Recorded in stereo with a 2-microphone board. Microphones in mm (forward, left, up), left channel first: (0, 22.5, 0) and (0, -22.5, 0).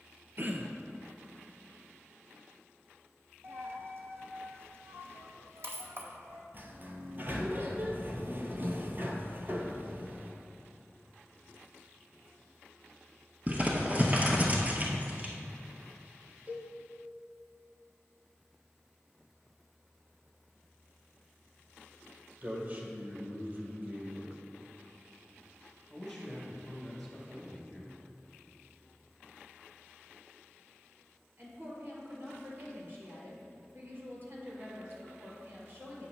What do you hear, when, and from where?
0.4 s throat clearing: 50° right (ahead or behind), 0.7 m
3.4 s a dropped coin: 55° right (ahead or behind), 1.0 m
6.5 s a sliding door: 45° right (ahead or behind), 0.7 m
13.5 s crumpling: 35° right (ahead or behind), 1.1 m
16.5 s a cowbell: 35° right (ahead or behind), 1.0 m
22.4 s a man speaking: 40° right (ahead or behind), 2 m
25.9 s a man speaking: centre (ahead or behind), 1.8 m
31.4 s a woman speaking: 45° right (ahead or behind), 2.5 m